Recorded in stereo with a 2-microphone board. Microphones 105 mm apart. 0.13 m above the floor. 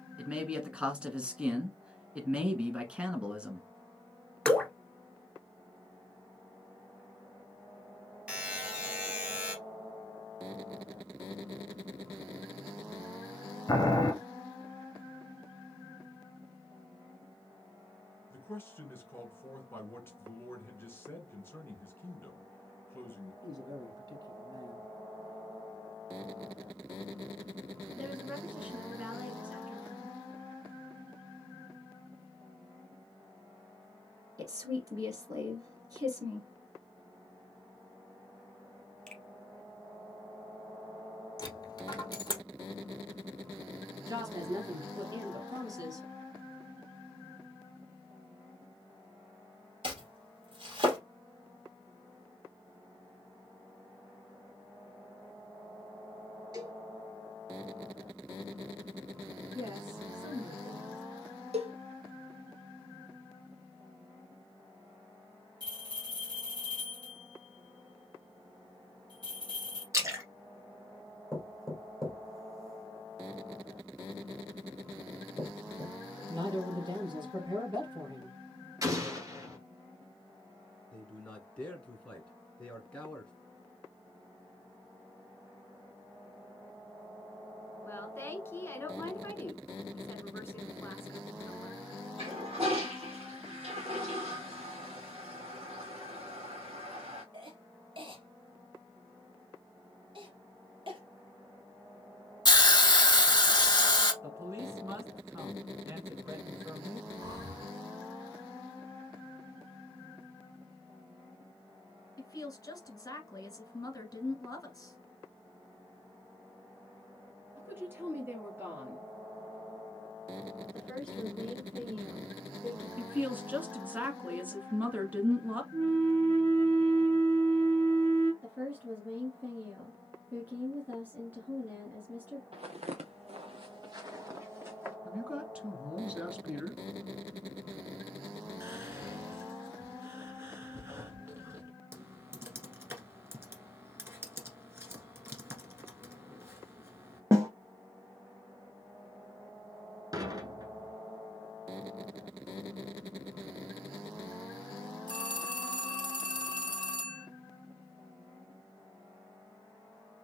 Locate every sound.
0.2 s a man speaking: 10° right (ahead or behind), 1.1 m
4.5 s dripping: 10° left (ahead or behind), 1.4 m
8.3 s a buzzer: 15° right (ahead or behind), 1.9 m
13.7 s boiling: 35° left (ahead or behind), 1.1 m
18.3 s a man speaking: 20° left (ahead or behind), 1.4 m
23.4 s a man speaking: 40° right (ahead or behind), 3 m
27.9 s a woman speaking: 15° right (ahead or behind), 1.5 m
34.4 s a woman speaking: 35° right (ahead or behind), 1.9 m
39.1 s a finger snap: 5° left (ahead or behind), 2 m
41.4 s a dropped coin: 40° left (ahead or behind), 1.0 m
44.1 s a woman speaking: 35° right (ahead or behind), 2 m
49.8 s chopping: 55° right (ahead or behind), 2.5 m
56.5 s a cowbell: 40° right (ahead or behind), 2.5 m
59.5 s a woman speaking: 45° right (ahead or behind), 2.5 m
61.5 s a cowbell: 80° right, 0.9 m
65.6 s a bell: 45° right (ahead or behind), 1.9 m
69.9 s a splash: 30° right (ahead or behind), 1.8 m
71.3 s knocking: centre (ahead or behind), 1.6 m
76.3 s a man speaking: 50° right (ahead or behind), 3 m
78.8 s an explosion: 35° right (ahead or behind), 1.6 m
80.9 s a man speaking: 10° left (ahead or behind), 1.3 m
87.8 s a woman speaking: 20° left (ahead or behind), 1.1 m
92.2 s a toilet flushing: 75° right (ahead or behind), 1.9 m
97.3 s a cough: 55° right (ahead or behind), 1.9 m
102.5 s a hiss: 40° left (ahead or behind), 0.7 m
104.2 s a man speaking: 30° right (ahead or behind), 1.2 m
107.2 s breathing: 40° right (ahead or behind), 1.8 m
112.2 s a woman speaking: 35° left (ahead or behind), 1.2 m
117.6 s a woman speaking: 25° right (ahead or behind), 2 m
120.7 s a woman speaking: 10° left (ahead or behind), 1.4 m
123.0 s a woman speaking: 20° right (ahead or behind), 1.2 m
125.7 s a flute: 65° right (ahead or behind), 1.1 m
128.4 s a woman speaking: 20° right (ahead or behind), 1.7 m
132.5 s footsteps: 65° right (ahead or behind), 1.0 m; by 134.9 s 20° right (ahead or behind), 2 m
135.1 s a man speaking: 10° right (ahead or behind), 1.1 m
138.6 s whispering: 25° right (ahead or behind), 1.3 m
141.9 s typing on a keyboard: 25° right (ahead or behind), 1.1 m
147.3 s a snare drum: 30° right (ahead or behind), 1.1 m
150.1 s dishes clattering: 40° right (ahead or behind), 0.9 m
155.1 s a phone ringing: 45° right (ahead or behind), 3 m